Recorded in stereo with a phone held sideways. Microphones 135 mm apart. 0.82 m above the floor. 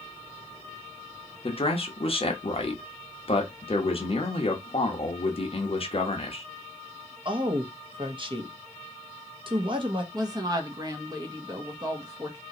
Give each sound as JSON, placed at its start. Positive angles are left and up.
{"t": 1.4, "sound": "a man speaking", "side_deg": 50, "distance_m": 1.1}
{"t": 7.2, "sound": "a woman speaking", "side_deg": -40, "distance_m": 0.9}
{"t": 10.1, "sound": "a woman speaking", "side_deg": -30, "distance_m": 1.0}